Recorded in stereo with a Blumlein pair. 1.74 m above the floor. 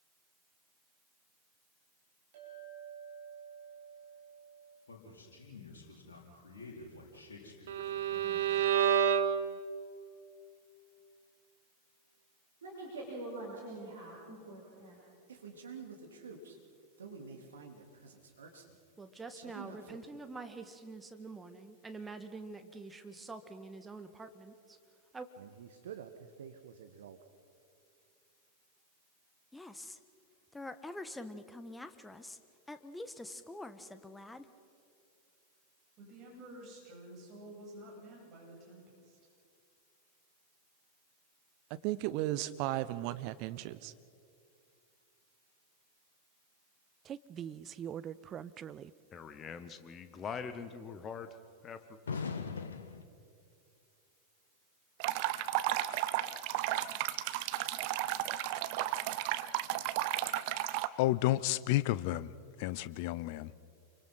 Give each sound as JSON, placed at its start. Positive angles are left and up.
{"t": 2.3, "sound": "a clink", "azimuth_deg": -50, "distance_m": 6.5}
{"t": 4.9, "sound": "a man speaking", "azimuth_deg": 65, "distance_m": 4.5}
{"t": 7.7, "sound": "a violin", "azimuth_deg": -65, "distance_m": 1.4}
{"t": 12.6, "sound": "a woman speaking", "azimuth_deg": -65, "distance_m": 5.5}
{"t": 15.3, "sound": "a man speaking", "azimuth_deg": -70, "distance_m": 3.5}
{"t": 19.0, "sound": "a woman speaking", "azimuth_deg": -10, "distance_m": 1.8}
{"t": 25.4, "sound": "a man speaking", "azimuth_deg": -60, "distance_m": 1.4}
{"t": 29.5, "sound": "a woman speaking", "azimuth_deg": 10, "distance_m": 1.3}
{"t": 36.0, "sound": "a woman speaking", "azimuth_deg": -35, "distance_m": 9.5}
{"t": 41.7, "sound": "a woman speaking", "azimuth_deg": -45, "distance_m": 1.0}
{"t": 47.0, "sound": "a woman speaking", "azimuth_deg": -25, "distance_m": 0.7}
{"t": 49.1, "sound": "a man speaking", "azimuth_deg": 25, "distance_m": 1.6}
{"t": 52.1, "sound": "an explosion", "azimuth_deg": 70, "distance_m": 1.4}
{"t": 55.0, "sound": "dripping", "azimuth_deg": -45, "distance_m": 0.9}
{"t": 61.0, "sound": "a man speaking", "azimuth_deg": 50, "distance_m": 0.7}